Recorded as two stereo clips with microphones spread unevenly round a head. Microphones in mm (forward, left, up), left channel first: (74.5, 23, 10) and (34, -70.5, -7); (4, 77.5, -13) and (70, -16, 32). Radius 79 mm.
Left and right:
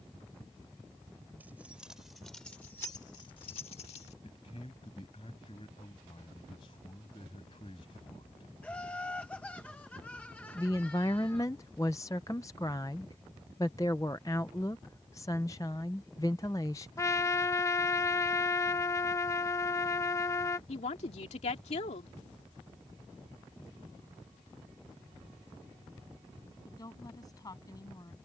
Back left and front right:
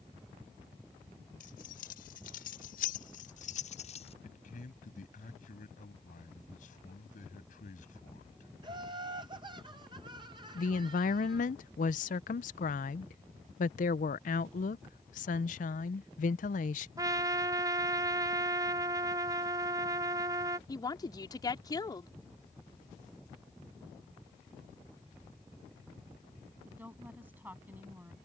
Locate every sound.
1.4 s keys jangling: 165° left; by 4.1 s 90° left
4.2 s a man speaking: 125° left
8.6 s laughter: 10° right
10.6 s a woman speaking: 135° left
17.0 s a trumpet: 5° left
20.7 s a woman speaking: 65° left
26.6 s a woman speaking: 15° left